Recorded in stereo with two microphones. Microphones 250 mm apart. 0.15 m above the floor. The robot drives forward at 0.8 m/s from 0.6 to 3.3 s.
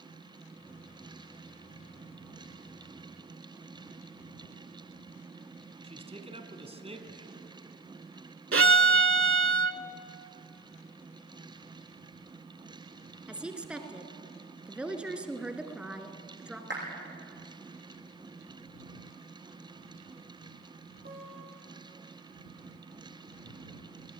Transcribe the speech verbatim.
She's taken up with a snake. As he expected, the villagers who heard the cry dropped.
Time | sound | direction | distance
5.8 | a man speaking | 25° right (ahead or behind) | 1.9 m
8.5 | a violin | 55° right (ahead or behind) | 0.7 m
13.3 | a woman speaking | 5° right (ahead or behind) | 1.9 m
16.7 | a clap | 45° right (ahead or behind) | 7.5 m
21.1 | a guitar | 35° right (ahead or behind) | 5.5 m